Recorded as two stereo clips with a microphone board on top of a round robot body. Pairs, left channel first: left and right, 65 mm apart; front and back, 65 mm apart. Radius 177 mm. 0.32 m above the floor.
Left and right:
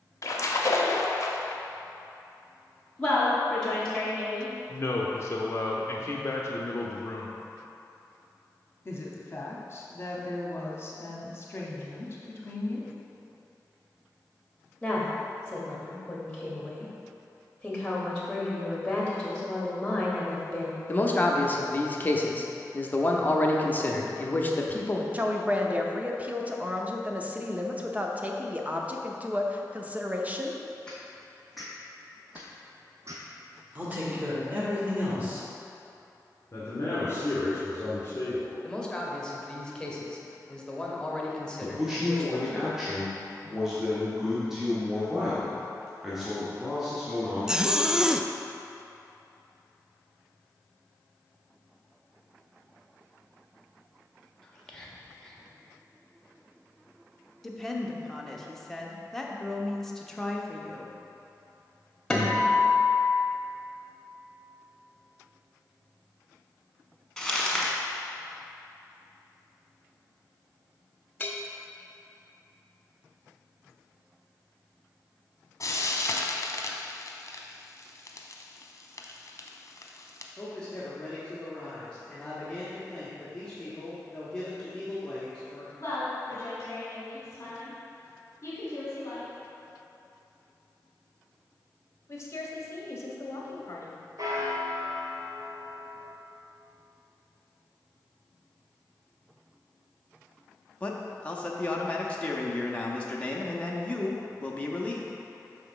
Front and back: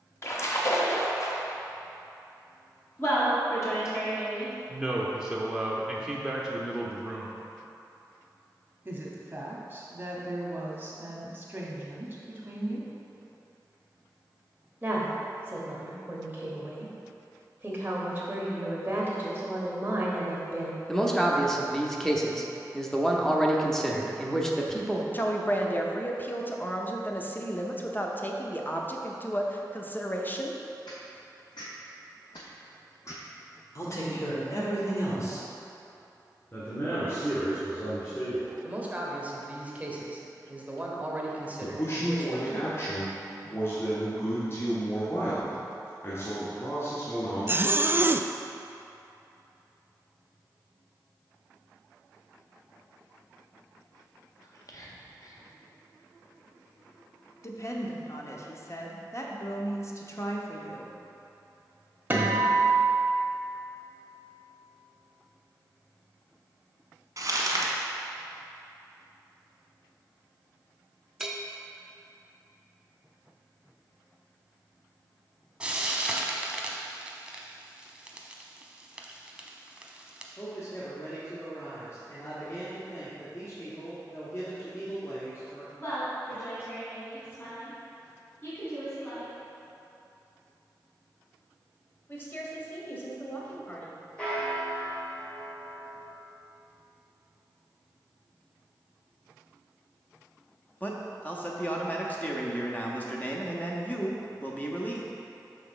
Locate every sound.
0.2 s a splash: 50° left, 0.8 m
3.0 s a woman speaking: 20° left, 1.8 m
4.7 s a man speaking: 95° left, 0.9 m
8.8 s a woman speaking: 130° left, 1.1 m
14.8 s a woman speaking: 160° left, 1.4 m
20.9 s a man speaking: 75° left, 1.0 m
25.1 s a woman speaking: 40° right, 1.0 m
30.9 s footsteps: 15° left, 1.3 m; by 33.2 s 50° right, 0.9 m
33.8 s a man speaking: 30° right, 2 m
36.5 s a man speaking: 50° left, 2.5 m
38.6 s a man speaking: 150° left, 1.4 m
41.6 s a man speaking: 10° right, 1.6 m
47.5 s a zipper: 160° right, 0.5 m
54.4 s whispering: 10° left, 1.6 m
57.4 s a woman speaking: 5° left, 1.1 m
62.1 s a guitar: 165° left, 1.6 m
67.2 s crumpling: 170° left, 1.5 m
71.2 s a bell: 100° left, 1.0 m
75.6 s frying: 105° left, 1.0 m
80.4 s a man speaking: 20° left, 1.7 m
85.8 s a woman speaking: 50° left, 2.0 m
92.1 s a woman speaking: 55° left, 1.5 m
94.2 s a bell: 75° right, 1.8 m
100.8 s a man speaking: 40° left, 0.9 m